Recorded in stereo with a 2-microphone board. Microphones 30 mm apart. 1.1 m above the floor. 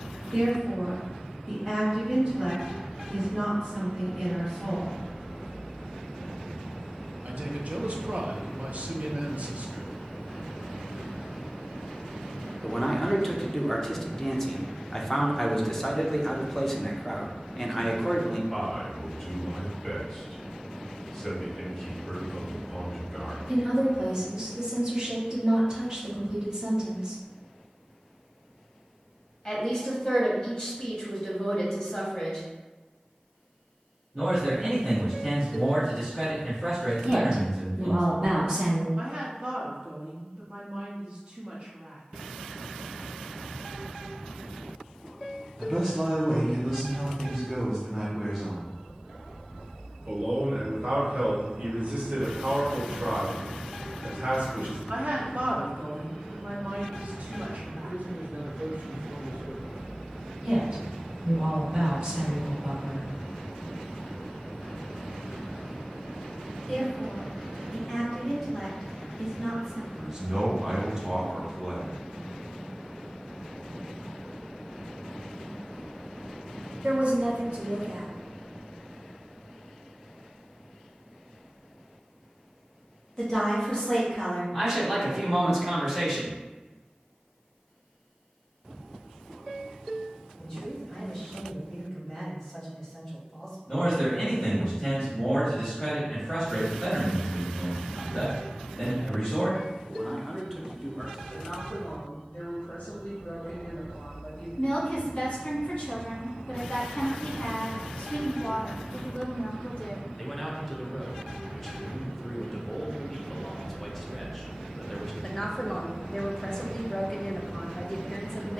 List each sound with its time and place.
0.3 s a woman speaking: 10° right (ahead or behind), 1.4 m
7.2 s a man speaking: 55° right (ahead or behind), 0.6 m
12.6 s a man speaking: 10° left (ahead or behind), 0.6 m
18.5 s a man speaking: 10° left (ahead or behind), 1.8 m
23.5 s a woman speaking: 25° right (ahead or behind), 1.4 m
29.4 s a woman speaking: 20° left (ahead or behind), 1.5 m
34.1 s a man speaking: 5° right (ahead or behind), 1.6 m
37.0 s a woman speaking: 25° right (ahead or behind), 0.8 m
39.0 s a woman speaking: 35° right (ahead or behind), 1.1 m
45.6 s a man speaking: 5° right (ahead or behind), 0.7 m
50.1 s a man speaking: 55° right (ahead or behind), 1.3 m
54.9 s a woman speaking: 60° right (ahead or behind), 1.1 m
57.8 s a man speaking: 70° right (ahead or behind), 0.8 m
60.4 s a woman speaking: 35° right (ahead or behind), 1.7 m
66.7 s a woman speaking: 5° right (ahead or behind), 1.8 m
69.9 s a man speaking: 20° right (ahead or behind), 0.9 m
76.8 s a woman speaking: 45° right (ahead or behind), 0.8 m
83.2 s a woman speaking: 20° left (ahead or behind), 1.2 m
84.5 s a man speaking: 10° right (ahead or behind), 1.7 m
90.4 s a man speaking: 15° left (ahead or behind), 1.8 m
93.7 s a man speaking: centre (ahead or behind), 2.0 m
99.9 s a man speaking: 10° right (ahead or behind), 0.8 m
101.3 s a woman speaking: 30° left (ahead or behind), 0.9 m
104.6 s a woman speaking: 35° left (ahead or behind), 1.0 m
110.2 s a man speaking: 10° left (ahead or behind), 0.7 m
115.2 s a woman speaking: 15° left (ahead or behind), 0.7 m